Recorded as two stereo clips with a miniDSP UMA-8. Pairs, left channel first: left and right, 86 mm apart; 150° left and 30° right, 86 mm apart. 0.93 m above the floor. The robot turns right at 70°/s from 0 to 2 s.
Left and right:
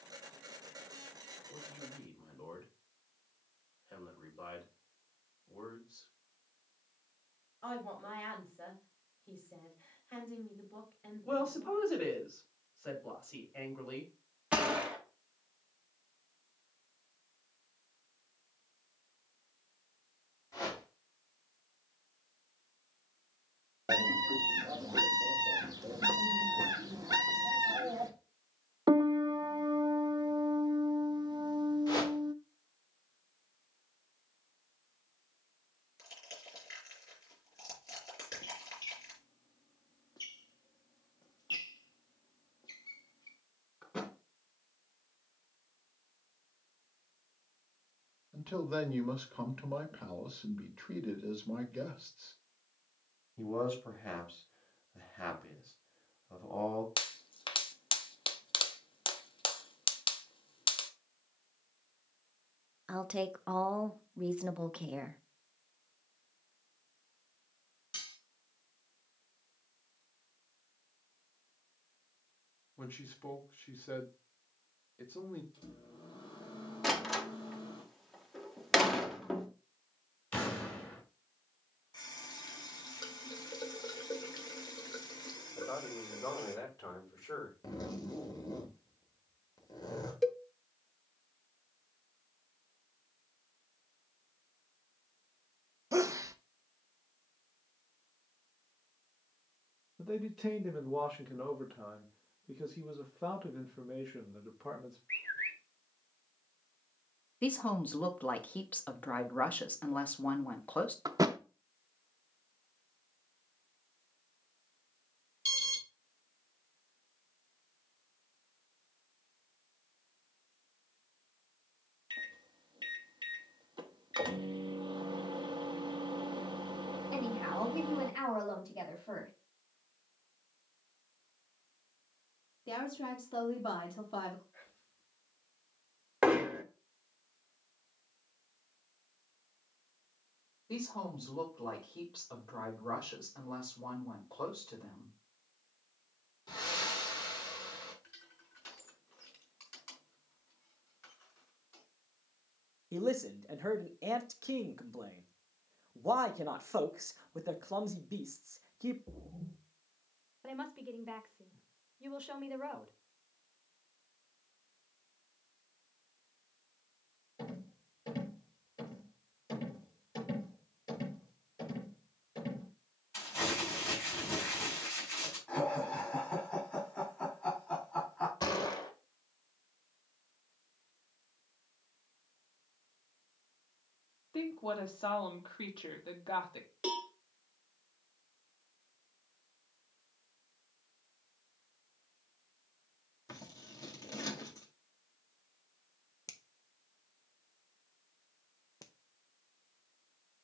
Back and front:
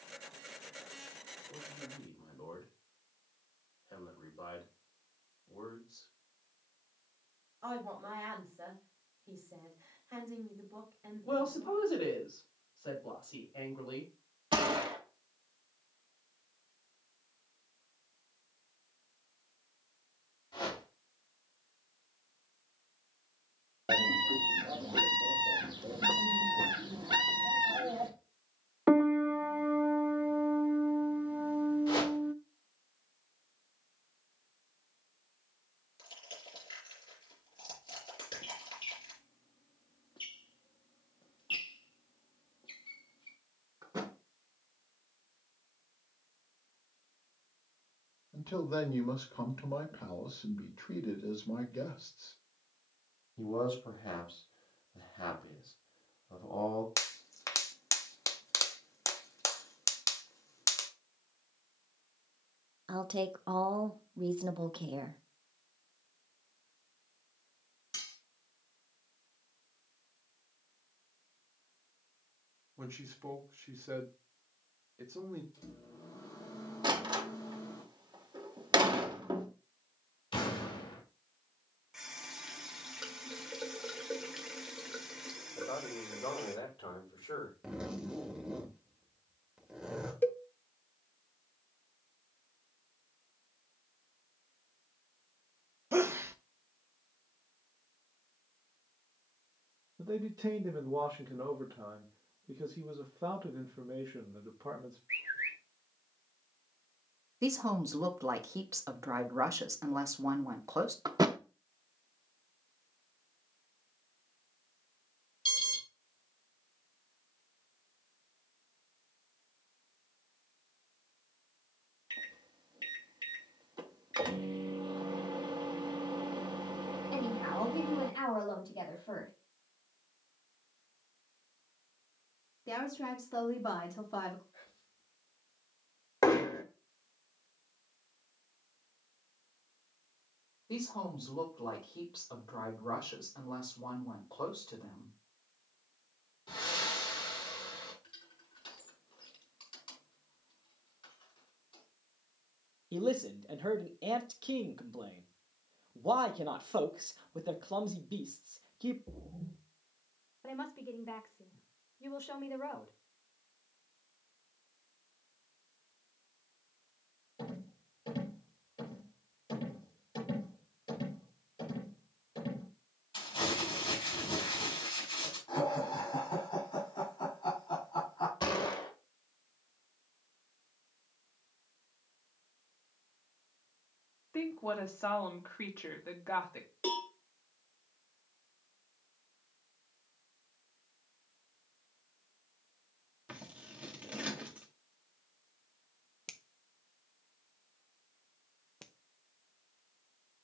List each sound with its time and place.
1.5 s a man speaking: 90° left, 4 m; by 6.1 s 130° left, 4 m
7.6 s a woman speaking: 20° left, 3.5 m
11.2 s a woman speaking: 155° left, 4 m
14.5 s a gunshot: 15° right, 1.9 m
20.5 s a whoosh: 135° left, 3 m
23.9 s a scream: 50° right, 1.3 m
28.9 s a piano: 100° right, 0.5 m
31.9 s a whoosh: 125° left, 2.5 m
36.0 s crushing: 140° left, 4.5 m
38.4 s a squeak: 130° left, 0.8 m
43.8 s a thud: 10° left, 2.5 m
48.3 s a man speaking: straight behind, 1.5 m
53.4 s a man speaking: 160° left, 3.5 m
57.0 s a pop: 95° left, 0.7 m
62.9 s a woman speaking: 15° right, 0.7 m
67.9 s cutlery clinking: 110° left, 3.5 m
72.8 s a man speaking: 25° left, 1.6 m
75.5 s a microwave: 110° left, 3.5 m
76.8 s a door slam: straight ahead, 1.4 m
80.3 s an explosion: 155° left, 3.5 m
81.9 s a running tap: 55° left, 1.8 m
85.5 s a man speaking: 140° left, 5 m
87.6 s a zipper: 50° left, 2 m
90.2 s a cowbell: 175° left, 0.5 m
95.9 s a sneeze: 70° right, 0.6 m
100.0 s a man speaking: straight ahead, 1.2 m
105.1 s a bird: 25° left, 1.4 m
107.4 s a woman speaking: 20° left, 1.1 m
111.0 s a thud: 55° right, 0.6 m
115.5 s an alarm: 160° left, 3 m
122.1 s a microwave: 60° right, 0.8 m
127.1 s a woman speaking: 130° left, 5 m
132.7 s a woman speaking: 105° left, 1.5 m
134.5 s whispering: 155° left, 1.6 m
136.2 s hammering: 165° right, 1.1 m
140.7 s a woman speaking: 120° left, 4.5 m
146.5 s breathing: 125° left, 2.5 m
148.0 s crushing: 150° left, 4.5 m
152.9 s a man speaking: 40° right, 1.0 m
159.1 s a splash: 45° right, 1.0 m
160.4 s a woman speaking: 160° right, 1.2 m
167.4 s a rattle: 130° left, 5 m
173.1 s crumpling: 145° left, 4.5 m
175.5 s laughter: 165° left, 3 m
178.4 s a gunshot: 125° left, 1.4 m
184.3 s a woman speaking: 90° left, 1.6 m
186.8 s a cowbell: 155° right, 0.9 m
193.3 s scissors: 45° left, 1.6 m
196.3 s a finger snap: 70° left, 0.8 m